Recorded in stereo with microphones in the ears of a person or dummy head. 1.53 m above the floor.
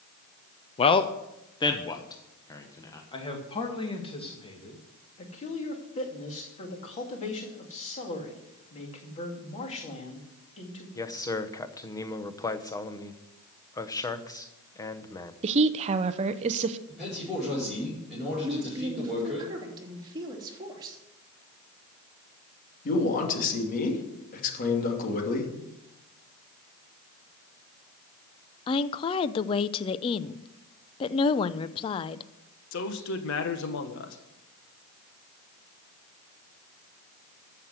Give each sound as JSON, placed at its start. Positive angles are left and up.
{"t": 0.8, "sound": "a man speaking", "side_deg": 30, "distance_m": 0.5}
{"t": 3.1, "sound": "a man speaking", "side_deg": 30, "distance_m": 2.5}
{"t": 5.2, "sound": "a man speaking", "side_deg": 40, "distance_m": 2.5}
{"t": 10.9, "sound": "a man speaking", "side_deg": 20, "distance_m": 0.9}
{"t": 15.4, "sound": "a woman speaking", "side_deg": -40, "distance_m": 0.6}
{"t": 16.9, "sound": "a man speaking", "side_deg": -5, "distance_m": 5.0}
{"t": 18.4, "sound": "a woman speaking", "side_deg": -25, "distance_m": 3.0}
{"t": 22.9, "sound": "a man speaking", "side_deg": 45, "distance_m": 2.5}
{"t": 28.7, "sound": "a woman speaking", "side_deg": 30, "distance_m": 0.5}
{"t": 32.7, "sound": "a man speaking", "side_deg": 75, "distance_m": 1.4}